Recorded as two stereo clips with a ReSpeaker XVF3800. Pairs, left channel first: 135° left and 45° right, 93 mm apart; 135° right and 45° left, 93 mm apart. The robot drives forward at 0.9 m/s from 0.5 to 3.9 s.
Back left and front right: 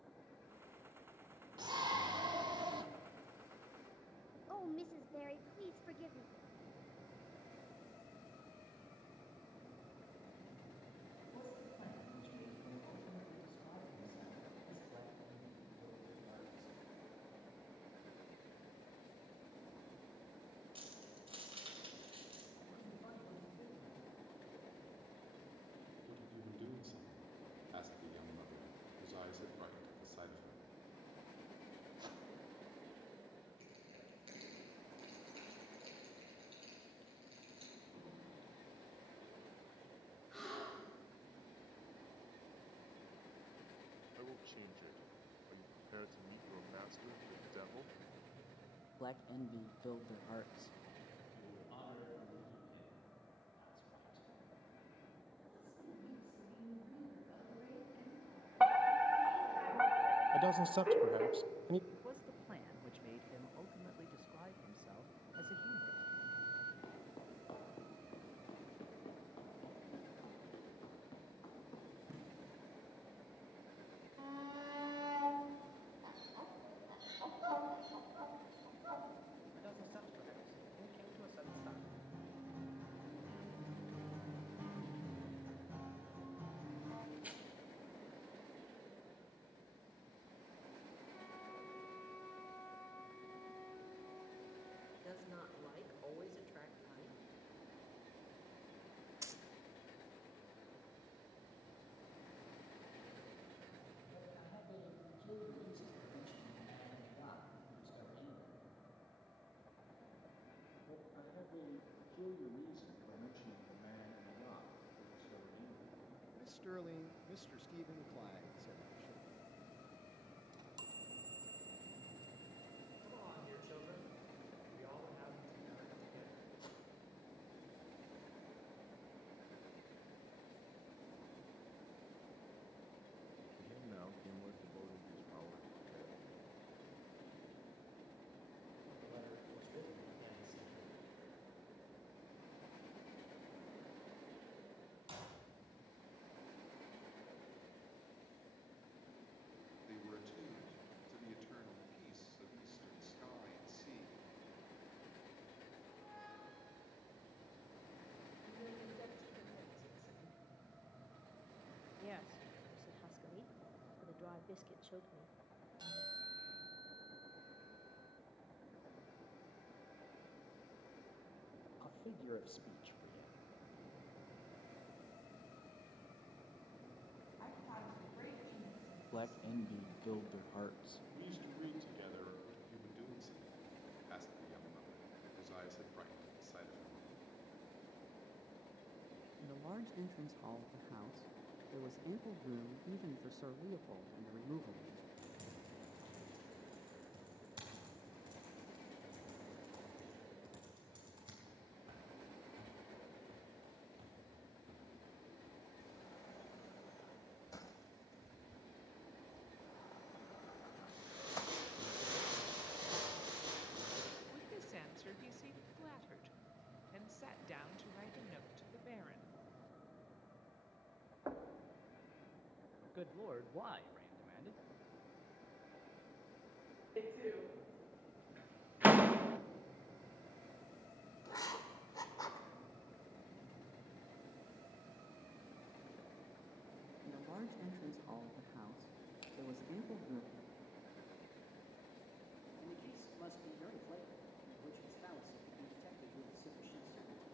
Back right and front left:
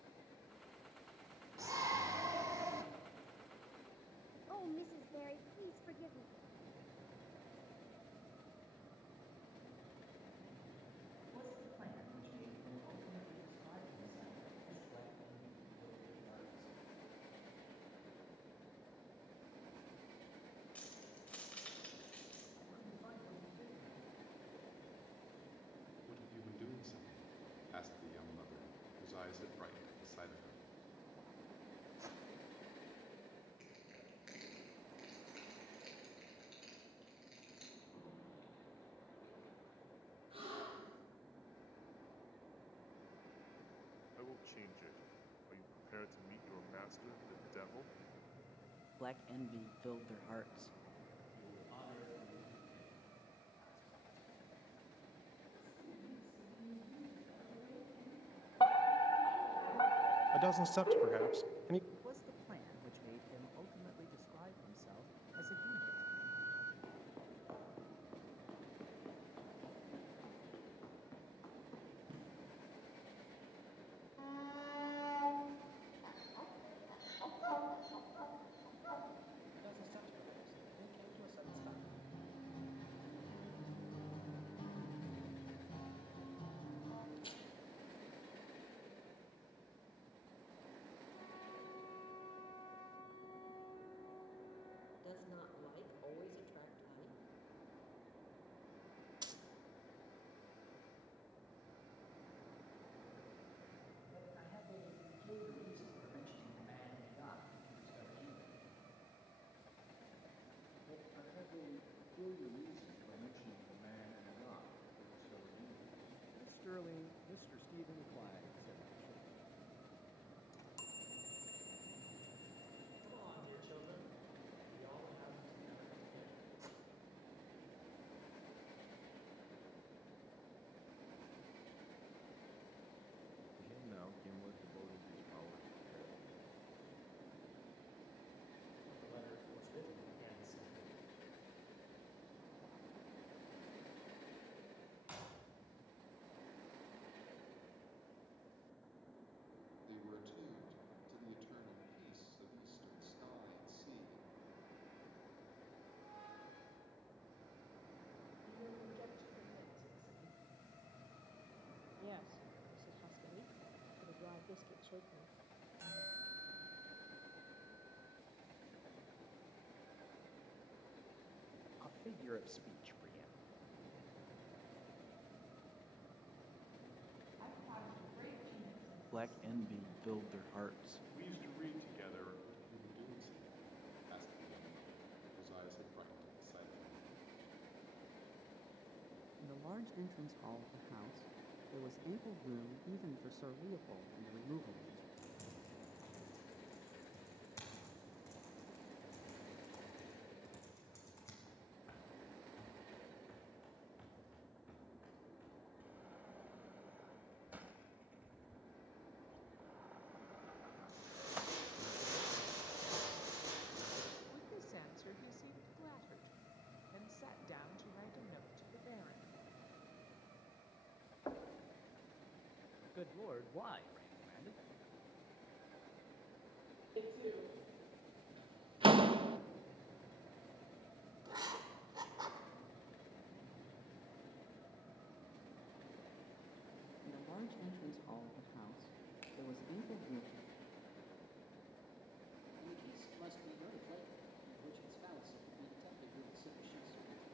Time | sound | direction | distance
1.6 | a shout | 5° right | 3 m
4.5 | a woman speaking | 155° right | 0.7 m
11.2 | a man speaking | 115° left | 6.5 m
14.9 | a man speaking | 90° right | 5.5 m
20.8 | keys jangling | 60° right | 3.5 m
22.6 | a man speaking | 165° left | 5.5 m
26.1 | a man speaking | 55° right | 2.5 m
32.0 | a whoosh | 10° right | 2 m
33.6 | crushing | 35° right | 9 m
37.8 | a splash | 75° right | 5.5 m
40.3 | a gasp | 50° left | 7 m
44.2 | a man speaking | 75° right | 0.7 m
49.0 | a man speaking | 145° left | 0.8 m
51.3 | a man speaking | 165° left | 7 m
55.5 | a woman speaking | 25° left | 7 m
58.6 | a fire alarm | 120° right | 2.5 m
60.3 | a man speaking | 45° right | 0.5 m
61.9 | a man speaking | 20° left | 0.7 m
65.3 | a flute | 15° right | 0.9 m
66.8 | footsteps | 95° left | 5 m
72.1 | a thud | 15° left | 7.5 m
74.2 | a shout | 85° right | 3.5 m
79.5 | a man speaking | 30° left | 2.5 m
81.4 | a guitar | 115° right | 3 m
87.2 | tearing paper | 120° right | 2.5 m
91.1 | a flute | 150° right | 2.5 m
95.0 | a woman speaking | 130° right | 3 m
99.2 | a dropped coin | 10° left | 0.9 m
104.1 | a man speaking | 150° left | 7 m
110.9 | a man speaking | 175° left | 2.0 m
116.4 | a man speaking | 130° right | 0.6 m
120.5 | a chime | 85° right | 0.5 m
123.0 | a man speaking | 15° left | 5 m
126.6 | a whoosh | 100° left | 3 m
133.6 | a man speaking | 20° right | 0.8 m
138.9 | a man speaking | 80° right | 4.5 m
145.1 | a clap | 25° right | 7.5 m
149.8 | a man speaking | 50° left | 3 m
155.8 | a squeak | 50° left | 6.5 m
158.4 | a woman speaking | 85° left | 4 m
162.0 | a woman speaking | 35° left | 1.0 m
165.8 | a bell | 15° right | 0.6 m
171.8 | a man speaking | 145° left | 1.1 m
177.4 | a woman speaking | 85° left | 6.5 m
179.1 | a man speaking | 125° left | 0.6 m
181.1 | a man speaking | 65° right | 2.0 m
182.4 | a man speaking | 45° left | 2 m
189.4 | a man speaking | straight ahead | 0.6 m
195.2 | typing on a keyboard | 75° right | 6 m
201.5 | running footsteps | 70° right | 5.5 m
205.8 | a sliding door | 110° left | 1.0 m
210.9 | tearing paper | 5° right | 9 m
214.3 | a woman speaking | 135° right | 1.0 m
221.3 | knocking | 95° right | 1.8 m
222.8 | a man speaking | 90° right | 0.9 m
227.0 | a door slam | 25° left | 0.7 m
231.2 | writing | 85° left | 2 m
237.1 | a man speaking | 100° right | 1.5 m
239.2 | a finger snap | 160° left | 2.5 m
242.6 | a man speaking | 70° left | 2.0 m